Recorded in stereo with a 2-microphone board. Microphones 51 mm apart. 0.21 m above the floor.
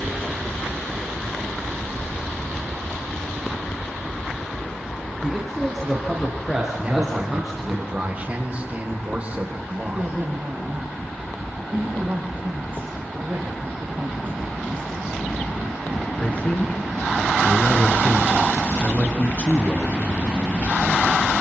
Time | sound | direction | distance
5.2 | a man speaking | 5° right (ahead or behind) | 4 m
6.8 | a man speaking | 30° right (ahead or behind) | 6 m
9.7 | a woman speaking | 40° right (ahead or behind) | 6.5 m
16.2 | a man speaking | 35° left (ahead or behind) | 2.5 m